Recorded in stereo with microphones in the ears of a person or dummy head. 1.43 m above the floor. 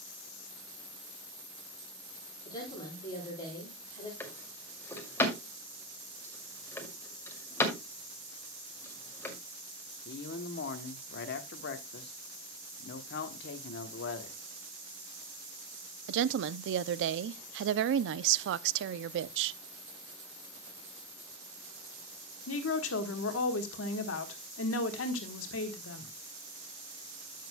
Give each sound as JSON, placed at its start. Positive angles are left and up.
{"t": 2.5, "sound": "a woman speaking", "side_deg": 25, "distance_m": 4.0}
{"t": 4.2, "sound": "a drawer", "side_deg": 15, "distance_m": 1.9}
{"t": 10.1, "sound": "a man speaking", "side_deg": 55, "distance_m": 1.1}
{"t": 16.1, "sound": "a woman speaking", "side_deg": -75, "distance_m": 0.5}
{"t": 22.5, "sound": "a woman speaking", "side_deg": 75, "distance_m": 1.4}